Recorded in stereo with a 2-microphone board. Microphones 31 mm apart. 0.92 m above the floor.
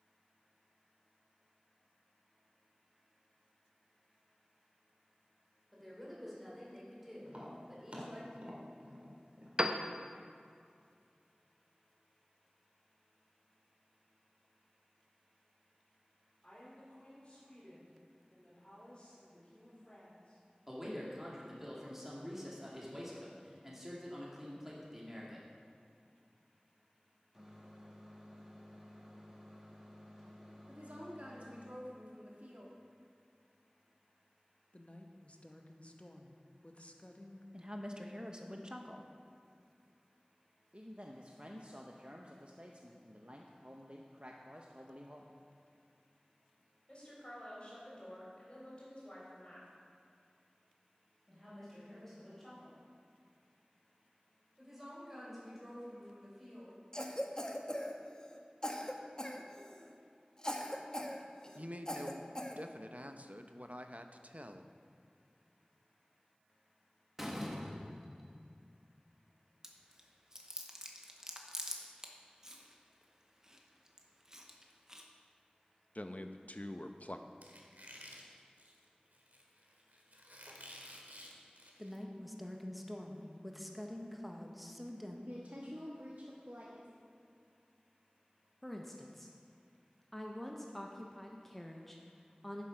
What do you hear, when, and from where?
5.7 s a woman speaking: centre (ahead or behind), 3.5 m; by 8.2 s 20° right (ahead or behind), 2.5 m
7.2 s tapping: 45° right (ahead or behind), 2.0 m
9.6 s a piano: 30° right (ahead or behind), 0.6 m
16.4 s a woman speaking: 40° left (ahead or behind), 3 m
20.7 s a man speaking: 15° right (ahead or behind), 1.9 m
27.3 s a microwave: 15° right (ahead or behind), 1.5 m
30.7 s a woman speaking: 55° right (ahead or behind), 1.5 m
34.7 s a woman speaking: 50° left (ahead or behind), 0.8 m
37.5 s a woman speaking: 25° right (ahead or behind), 1.0 m
40.7 s a man speaking: 45° right (ahead or behind), 0.6 m
46.9 s a woman speaking: 40° left (ahead or behind), 4 m
51.3 s a woman speaking: 10° left (ahead or behind), 4 m
54.6 s a woman speaking: 10° right (ahead or behind), 4 m
56.9 s a cough: 30° left (ahead or behind), 1.0 m
61.5 s a man speaking: 55° right (ahead or behind), 0.6 m
67.2 s a door slam: 10° right (ahead or behind), 1.1 m
69.6 s chewing: 20° right (ahead or behind), 0.9 m
76.0 s a man speaking: 65° left (ahead or behind), 0.6 m
77.4 s a squeak: 75° right (ahead or behind), 1.4 m
81.8 s a woman speaking: centre (ahead or behind), 1.0 m
85.3 s a woman speaking: 70° right (ahead or behind), 1.1 m
88.6 s a woman speaking: 10° left (ahead or behind), 0.7 m